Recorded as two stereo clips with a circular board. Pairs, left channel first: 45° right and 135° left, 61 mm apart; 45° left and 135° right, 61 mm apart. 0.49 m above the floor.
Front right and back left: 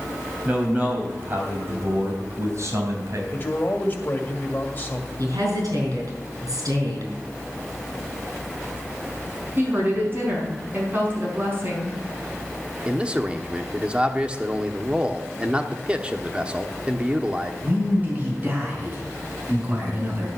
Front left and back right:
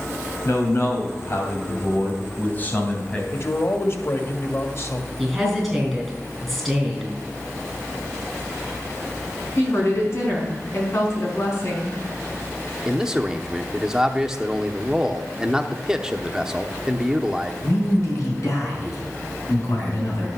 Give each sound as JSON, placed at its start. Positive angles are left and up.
{"t": 0.5, "sound": "a man speaking", "azimuth_deg": 70, "distance_m": 2.5}
{"t": 3.3, "sound": "a man speaking", "azimuth_deg": 10, "distance_m": 1.9}
{"t": 5.2, "sound": "a woman speaking", "azimuth_deg": 130, "distance_m": 6.0}
{"t": 9.6, "sound": "a woman speaking", "azimuth_deg": 80, "distance_m": 5.0}
{"t": 12.8, "sound": "a man speaking", "azimuth_deg": 160, "distance_m": 0.9}
{"t": 17.6, "sound": "a man speaking", "azimuth_deg": 75, "distance_m": 5.5}